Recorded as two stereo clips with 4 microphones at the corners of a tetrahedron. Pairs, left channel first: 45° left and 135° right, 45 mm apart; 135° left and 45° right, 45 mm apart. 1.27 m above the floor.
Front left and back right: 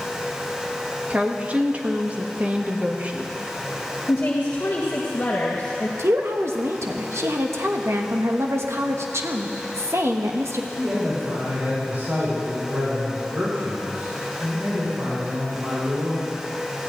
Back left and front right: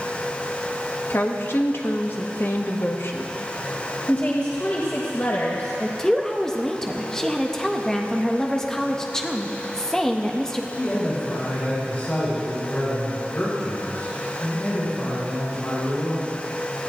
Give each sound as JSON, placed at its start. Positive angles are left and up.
{"t": 1.1, "sound": "a woman speaking", "azimuth_deg": 170, "distance_m": 1.4}
{"t": 4.1, "sound": "a woman speaking", "azimuth_deg": 90, "distance_m": 1.7}
{"t": 6.0, "sound": "a woman speaking", "azimuth_deg": -150, "distance_m": 1.2}
{"t": 10.7, "sound": "a man speaking", "azimuth_deg": -175, "distance_m": 5.5}